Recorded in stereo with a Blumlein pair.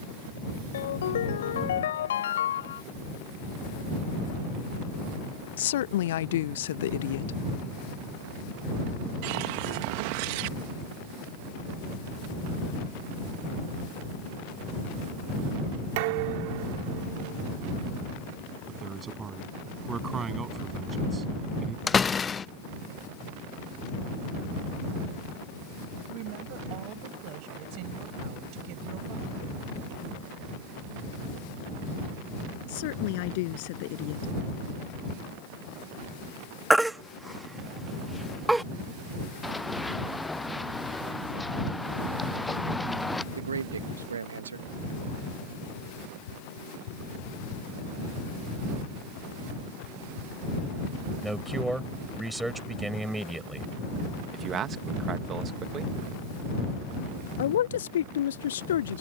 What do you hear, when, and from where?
0.7 s a ringtone: 60° left
5.6 s a woman speaking: 60° left
9.2 s a whoosh: 45° right
16.0 s dishes clattering: 45° right
18.7 s a man speaking: 20° right
21.9 s a door slam: 15° left
26.1 s a woman speaking: 45° right
32.7 s a woman speaking: 50° left
36.7 s a baby crying: 5° right
39.4 s running footsteps: 5° left
43.3 s a man speaking: 70° right
46.0 s running footsteps: 50° left
51.2 s a man speaking: 5° right
54.3 s a man speaking: 25° right
57.4 s a man speaking: 60° left